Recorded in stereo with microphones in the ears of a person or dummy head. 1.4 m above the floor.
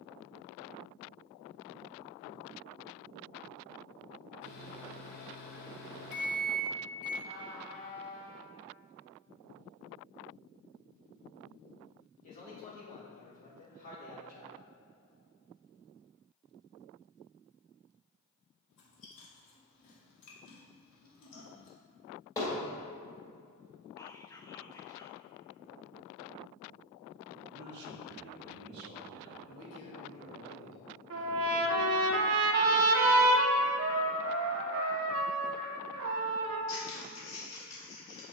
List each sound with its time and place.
4.4 s a microwave: 60° left (ahead or behind), 1.0 m
7.2 s a trumpet: 15° right (ahead or behind), 1.8 m
12.2 s a man speaking: 40° left (ahead or behind), 2 m
18.7 s chewing: 75° left (ahead or behind), 1.9 m
22.4 s hammering: 15° left (ahead or behind), 1.8 m
24.0 s whispering: 20° left (ahead or behind), 0.6 m
27.5 s a man speaking: 60° right (ahead or behind), 0.7 m
29.5 s a man speaking: 80° left, 1.8 m
31.1 s a trumpet: 70° right (ahead or behind), 0.7 m
36.7 s scissors: 80° left, 2 m